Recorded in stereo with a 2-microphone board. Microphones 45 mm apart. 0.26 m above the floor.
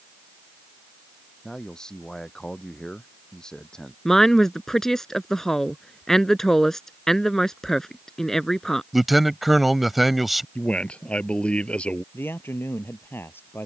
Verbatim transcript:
"Now you'll see why I called you here," he said tensely. "Mine was the prettiest of the whole, and the tallest, and the most perfect in every part." Lieutenant Colonel Nathaniel Smith went, I believe, as a... The afternoon had passed by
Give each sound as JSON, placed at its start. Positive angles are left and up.
{"t": 1.4, "sound": "a man speaking", "side_deg": 15}
{"t": 4.0, "sound": "a woman speaking", "side_deg": 10}
{"t": 8.9, "sound": "a man speaking", "side_deg": -5}
{"t": 10.6, "sound": "a man speaking", "side_deg": 25}
{"t": 12.1, "sound": "a man speaking", "side_deg": 55}